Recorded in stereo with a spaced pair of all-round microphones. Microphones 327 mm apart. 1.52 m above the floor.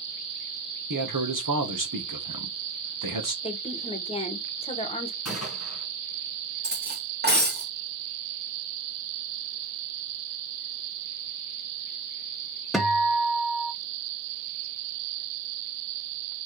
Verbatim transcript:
He had heard his father speak of him. They had... They beat him again, till their arms...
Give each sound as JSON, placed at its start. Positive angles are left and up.
{"t": 0.9, "sound": "a man speaking", "side_deg": -75, "distance_m": 1.2}
{"t": 3.4, "sound": "a woman speaking", "side_deg": 20, "distance_m": 1.3}
{"t": 5.2, "sound": "a gunshot", "side_deg": -50, "distance_m": 2.5}
{"t": 6.6, "sound": "cutlery clinking", "side_deg": -30, "distance_m": 1.0}
{"t": 12.7, "sound": "a guitar", "side_deg": 0, "distance_m": 0.7}